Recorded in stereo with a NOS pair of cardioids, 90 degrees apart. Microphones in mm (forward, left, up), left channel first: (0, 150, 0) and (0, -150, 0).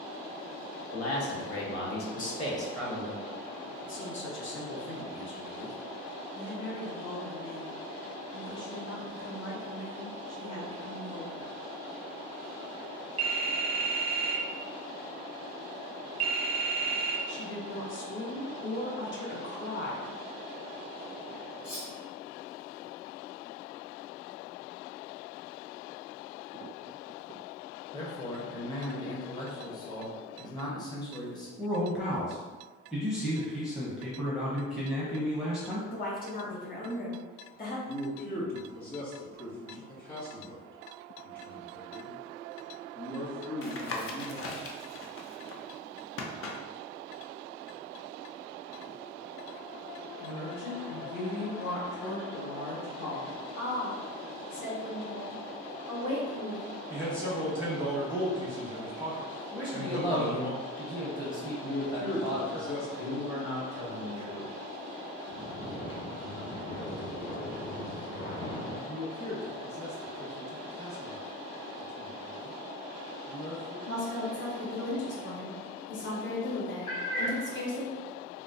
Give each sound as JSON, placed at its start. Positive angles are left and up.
{"t": 0.9, "sound": "a man speaking", "azimuth_deg": 60, "distance_m": 1.2}
{"t": 3.8, "sound": "a man speaking", "azimuth_deg": 40, "distance_m": 0.9}
{"t": 6.3, "sound": "a woman speaking", "azimuth_deg": 55, "distance_m": 1.6}
{"t": 13.2, "sound": "a phone ringing", "azimuth_deg": -20, "distance_m": 0.7}
{"t": 17.3, "sound": "a woman speaking", "azimuth_deg": 40, "distance_m": 0.9}
{"t": 21.6, "sound": "cutlery clinking", "azimuth_deg": 55, "distance_m": 1.8}
{"t": 27.9, "sound": "a man speaking", "azimuth_deg": 15, "distance_m": 0.8}
{"t": 31.6, "sound": "a man speaking", "azimuth_deg": 0, "distance_m": 0.8}
{"t": 35.9, "sound": "a woman speaking", "azimuth_deg": 30, "distance_m": 1.5}
{"t": 37.9, "sound": "a man speaking", "azimuth_deg": 30, "distance_m": 1.9}
{"t": 43.6, "sound": "tapping", "azimuth_deg": 50, "distance_m": 0.6}
{"t": 50.2, "sound": "a woman speaking", "azimuth_deg": 45, "distance_m": 1.5}
{"t": 53.5, "sound": "a woman speaking", "azimuth_deg": 65, "distance_m": 1.6}
{"t": 56.9, "sound": "a man speaking", "azimuth_deg": 15, "distance_m": 1.1}
{"t": 59.5, "sound": "a man speaking", "azimuth_deg": 10, "distance_m": 0.9}
{"t": 61.6, "sound": "a man speaking", "azimuth_deg": 30, "distance_m": 1.8}
{"t": 63.0, "sound": "a man speaking", "azimuth_deg": 45, "distance_m": 1.9}
{"t": 65.3, "sound": "snoring", "azimuth_deg": 40, "distance_m": 1.2}
{"t": 68.9, "sound": "a man speaking", "azimuth_deg": 10, "distance_m": 1.1}
{"t": 73.9, "sound": "a woman speaking", "azimuth_deg": 40, "distance_m": 1.2}
{"t": 76.9, "sound": "a cat meowing", "azimuth_deg": 55, "distance_m": 1.7}